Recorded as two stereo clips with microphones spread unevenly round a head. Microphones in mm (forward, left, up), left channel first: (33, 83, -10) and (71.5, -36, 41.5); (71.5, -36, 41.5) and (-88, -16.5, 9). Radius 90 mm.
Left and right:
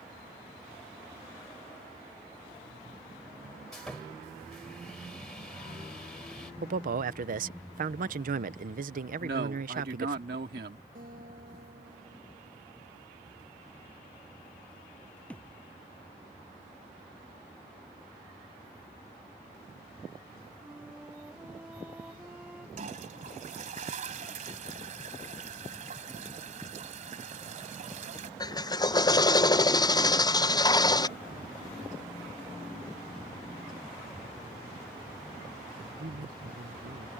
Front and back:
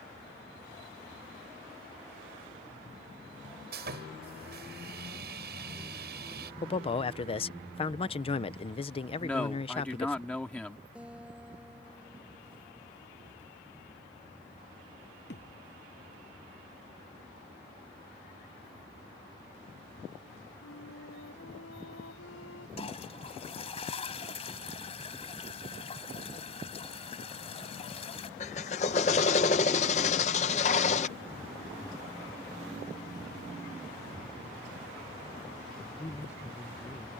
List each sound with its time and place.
3.7 s sawing: 165° right
6.6 s a man speaking: 65° right
9.2 s a man speaking: 90° right
10.9 s a guitar: 105° right
15.3 s a thud: 25° left
20.6 s a flute: 5° left
22.8 s a toilet flushing: 60° right
28.4 s a drill: 40° left
36.0 s a man speaking: 80° right